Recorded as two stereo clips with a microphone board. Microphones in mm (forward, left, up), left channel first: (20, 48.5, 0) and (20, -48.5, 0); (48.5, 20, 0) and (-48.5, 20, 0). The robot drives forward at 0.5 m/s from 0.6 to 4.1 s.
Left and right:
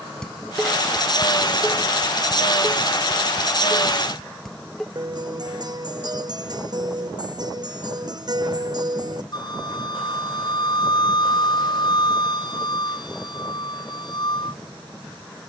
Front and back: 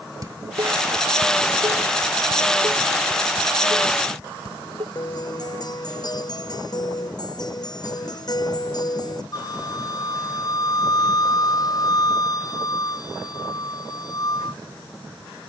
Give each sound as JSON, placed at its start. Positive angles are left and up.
{"t": 0.2, "sound": "dishes clattering", "azimuth_deg": 170}
{"t": 5.0, "sound": "a guitar", "azimuth_deg": -45}
{"t": 9.3, "sound": "a flute", "azimuth_deg": 50}